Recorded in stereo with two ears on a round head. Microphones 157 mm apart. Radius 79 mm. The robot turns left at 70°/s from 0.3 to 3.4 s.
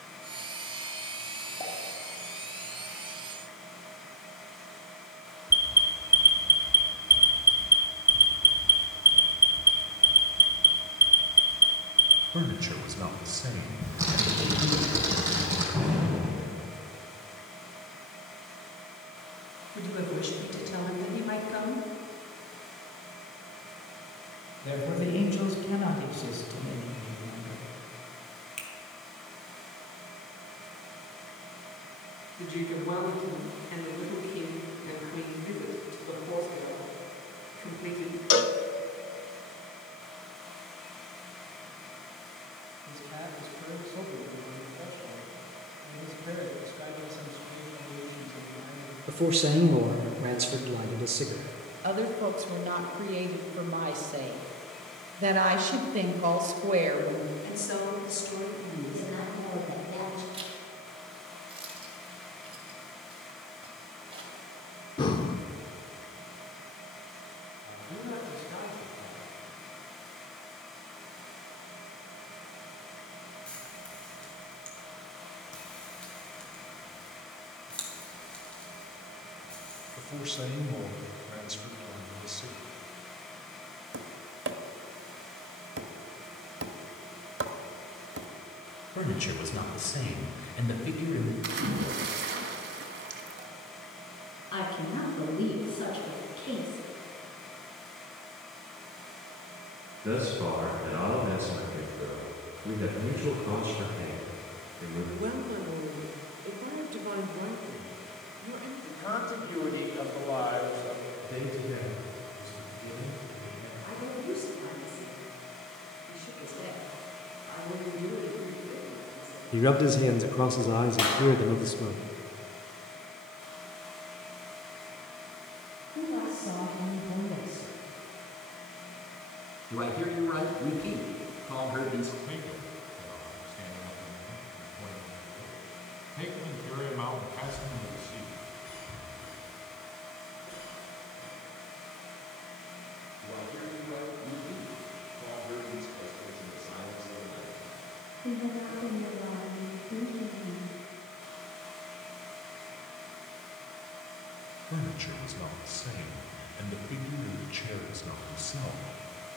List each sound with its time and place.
1.6 s a pop: 30° left (ahead or behind), 2.5 m; by 1.7 s 35° left (ahead or behind), 2.5 m
5.5 s an alarm: 15° right (ahead or behind), 1.4 m
12.3 s a man speaking: 20° right (ahead or behind), 1.7 m
13.8 s typing on a keyboard: 15° right (ahead or behind), 4.5 m
15.7 s an explosion: 5° right (ahead or behind), 2.5 m
19.8 s a woman speaking: 65° left (ahead or behind), 3.5 m
24.6 s a man speaking: 40° left (ahead or behind), 3 m
28.6 s a finger snap: centre (ahead or behind), 2.5 m
32.4 s a woman speaking: 45° left (ahead or behind), 4 m
38.3 s a cowbell: 80° left, 0.8 m
42.9 s a man speaking: 20° right (ahead or behind), 3 m
49.1 s a man speaking: 35° right (ahead or behind), 0.9 m
51.8 s a woman speaking: 45° right (ahead or behind), 1.6 m
57.4 s a woman speaking: 65° left (ahead or behind), 3.5 m
58.8 s a woman speaking: 20° left (ahead or behind), 6 m
60.3 s a zipper: 30° right (ahead or behind), 2.5 m
65.0 s breathing: 25° left (ahead or behind), 0.8 m
67.6 s a man speaking: 60° left (ahead or behind), 4 m
73.5 s frying: 5° left (ahead or behind), 2.5 m
80.0 s a man speaking: centre (ahead or behind), 1.9 m
83.9 s tapping: 70° right (ahead or behind), 0.9 m
89.0 s a man speaking: 45° left (ahead or behind), 2.5 m
91.4 s a splash: 65° right (ahead or behind), 1.2 m
94.5 s a woman speaking: 30° left (ahead or behind), 4.5 m
100.0 s a man speaking: 15° right (ahead or behind), 4.5 m
105.1 s a woman speaking: 45° right (ahead or behind), 1.4 m
108.8 s a man speaking: 20° left (ahead or behind), 2.5 m
111.2 s a man speaking: 20° left (ahead or behind), 6 m
113.8 s a woman speaking: 35° left (ahead or behind), 6 m
119.5 s a man speaking: 25° left (ahead or behind), 0.9 m
121.0 s breaking glass: 30° left (ahead or behind), 4 m
126.0 s a woman speaking: 40° left (ahead or behind), 2 m
129.7 s a man speaking: 15° left (ahead or behind), 3.5 m
132.3 s a man speaking: 10° left (ahead or behind), 3.5 m
137.4 s a cough: 30° left (ahead or behind), 5.5 m
143.2 s a man speaking: 35° left (ahead or behind), 6 m
148.2 s a woman speaking: 55° left (ahead or behind), 2.5 m
154.7 s a man speaking: 40° left (ahead or behind), 1.5 m